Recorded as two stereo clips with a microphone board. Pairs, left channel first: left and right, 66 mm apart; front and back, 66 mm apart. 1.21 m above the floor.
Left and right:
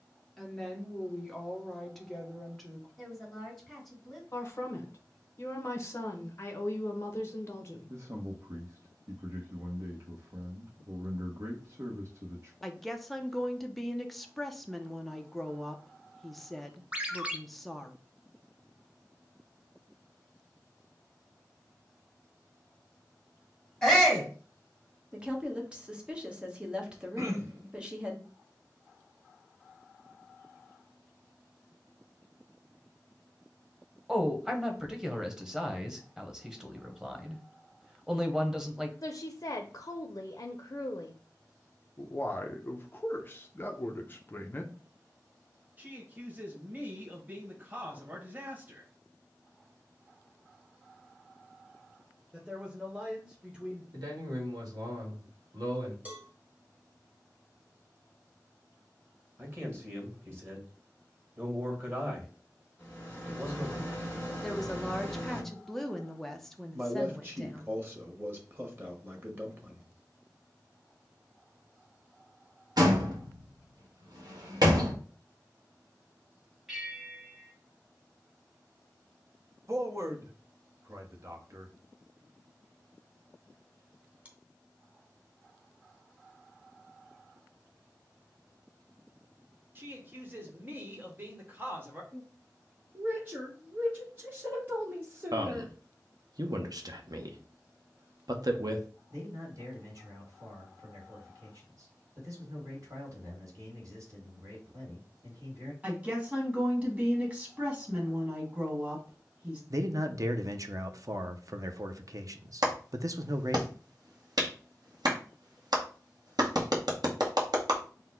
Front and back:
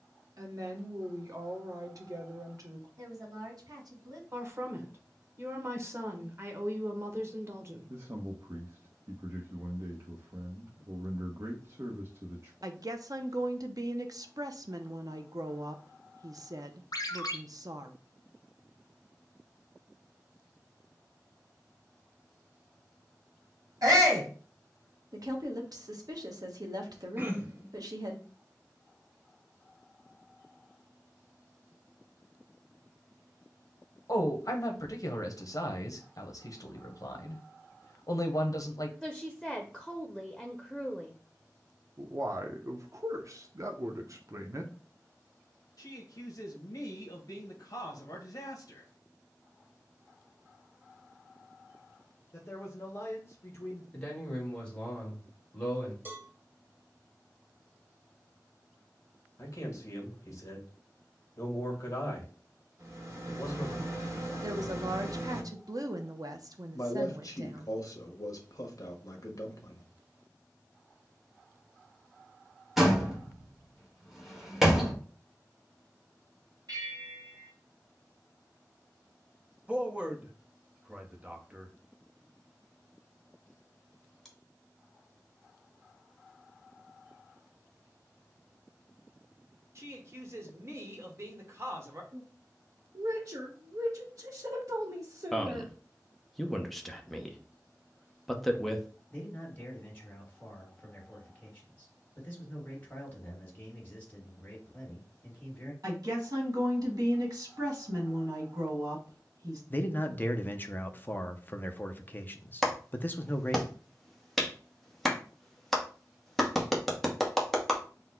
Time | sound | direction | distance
0.4 | a woman speaking | 175° left | 1.1 m
3.0 | a woman speaking | 175° left | 2 m
4.3 | a woman speaking | 135° left | 0.9 m
7.9 | a man speaking | 135° right | 0.7 m
12.6 | a woman speaking | straight behind | 0.6 m
16.9 | a ringtone | 20° right | 0.6 m
23.8 | a shout | 175° left | 2 m
25.1 | a woman speaking | 165° right | 1.0 m
27.2 | throat clearing | 125° right | 1.0 m
34.1 | a man speaking | 10° right | 0.9 m
39.0 | a woman speaking | 90° left | 0.5 m
42.0 | a man speaking | 145° left | 0.5 m
45.8 | a man speaking | 25° right | 1.1 m
52.3 | a man speaking | 20° right | 0.8 m
53.9 | a man speaking | 75° right | 1.7 m
56.0 | a cowbell | 145° right | 1.1 m
59.4 | a man speaking | 40° right | 1.5 m
62.8 | a rattle | 155° left | 1.4 m
64.4 | a woman speaking | 175° left | 0.6 m
66.7 | a man speaking | 30° right | 1.2 m
72.8 | a door slam | 95° right | 1.2 m
76.7 | a bell | 175° right | 1.6 m
79.7 | a man speaking | 115° right | 0.8 m
84.2 | chewing | 75° right | 1.0 m
89.8 | a man speaking | 145° right | 1.1 m
92.1 | a woman speaking | 155° right | 1.0 m
95.3 | a man speaking | 90° right | 0.8 m
99.1 | a man speaking | 60° right | 2 m
105.8 | a woman speaking | 160° right | 1.4 m
109.7 | a man speaking | 60° right | 0.5 m
112.6 | a clap | 85° right | 0.9 m